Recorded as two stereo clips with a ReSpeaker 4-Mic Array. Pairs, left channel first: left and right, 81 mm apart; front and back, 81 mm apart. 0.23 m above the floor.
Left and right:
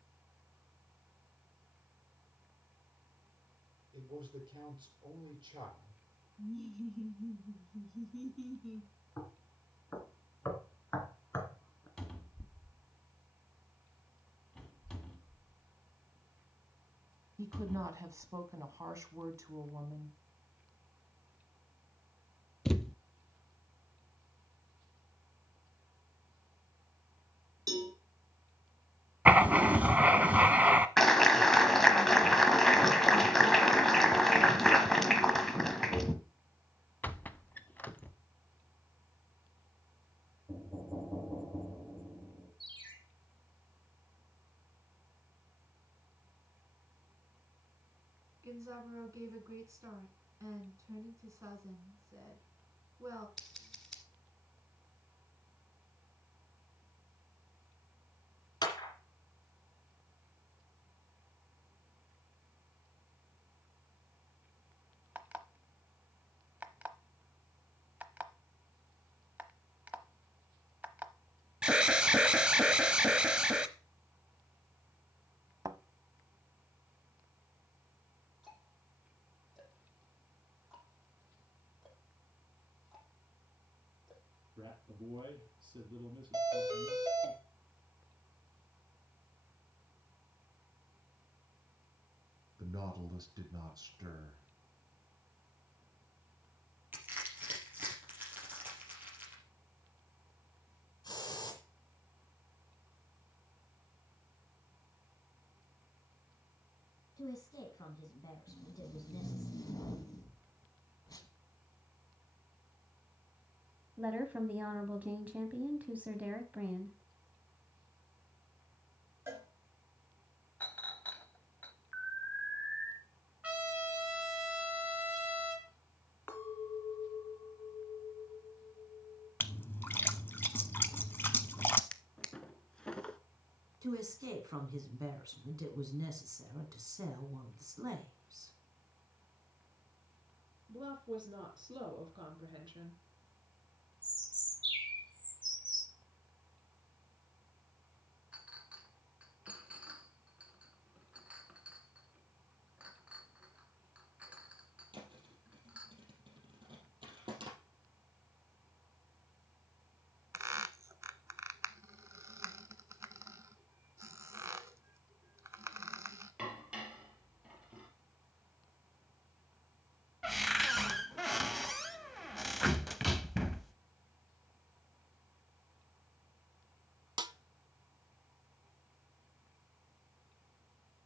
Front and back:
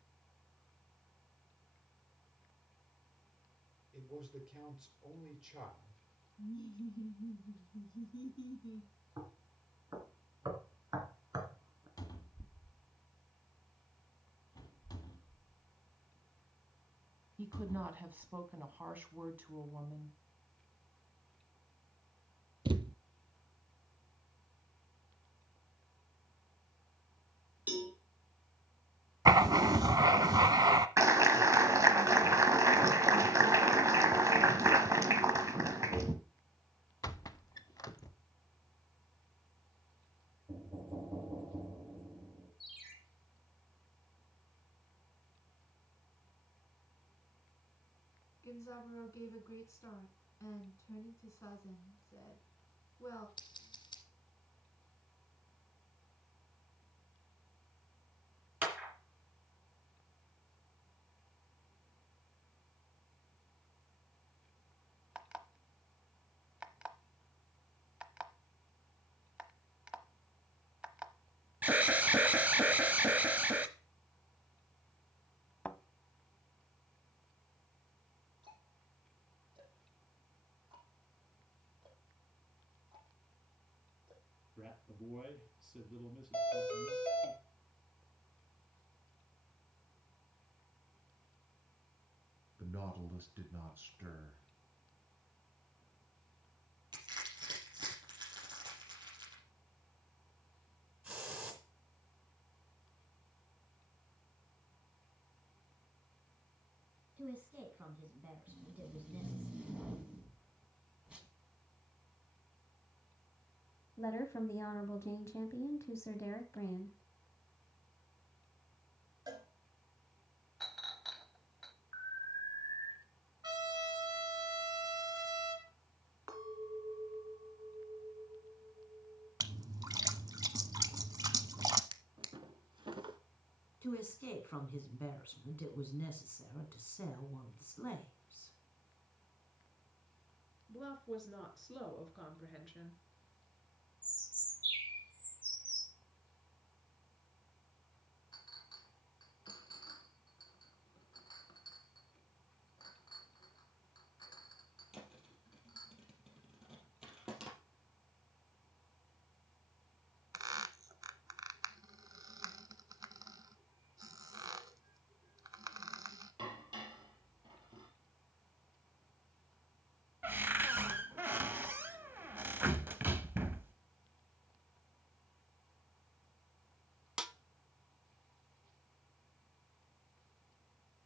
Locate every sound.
3.9 s a man speaking: 100° right, 5.5 m
6.4 s laughter: straight ahead, 2.5 m
9.2 s knocking: 150° left, 2 m
12.0 s a cupboard door: 10° left, 1.8 m
17.4 s a woman speaking: 120° right, 1.6 m
22.6 s a thud: 175° left, 0.5 m
27.7 s a cowbell: 115° right, 2.5 m
29.2 s writing: 155° right, 0.7 m
31.0 s a clap: 175° left, 1.2 m
37.0 s a squeak: 30° left, 0.6 m
40.5 s knocking: 150° right, 5 m
42.6 s a ringtone: 90° right, 4.5 m
48.4 s a woman speaking: 45° right, 3 m
53.4 s scissors: 5° left, 1.9 m
58.6 s a clap: 115° left, 2.5 m
65.2 s an alarm clock: 125° right, 0.8 m
71.6 s an alarm: 150° right, 0.8 m
75.7 s a thud: 70° right, 0.5 m
78.4 s ticking: 175° right, 5.5 m
84.6 s a man speaking: 95° right, 5.5 m
86.3 s a doorbell: 65° right, 3 m
92.6 s a man speaking: 120° right, 3.5 m
96.9 s crushing: 155° right, 4.5 m
101.0 s a hiss: 115° left, 3 m
107.2 s a woman speaking: 115° left, 1.8 m
108.5 s tape being pulled: 105° left, 1.8 m
114.0 s a woman speaking: 30° right, 1.2 m
119.3 s a cowbell: 145° right, 2 m
120.6 s a clink: 85° left, 0.7 m
121.9 s an alarm: 5° left, 2.5 m
123.4 s a trumpet: 160° right, 3 m
126.3 s a clink: 150° left, 1.5 m
129.4 s a splash: 150° left, 0.6 m
131.9 s a drawer: 170° left, 0.6 m
133.8 s a woman speaking: 60° right, 2.5 m
140.7 s a woman speaking: 90° right, 3.5 m
144.0 s a bird: 65° right, 3.5 m
148.3 s a clink: 15° right, 1.3 m
154.9 s a thud: 100° right, 3 m
160.3 s a squeak: 140° right, 0.6 m
166.4 s dishes clattering: 165° right, 3 m
170.2 s a cupboard door: straight behind, 0.6 m
177.2 s a snare drum: 100° right, 0.5 m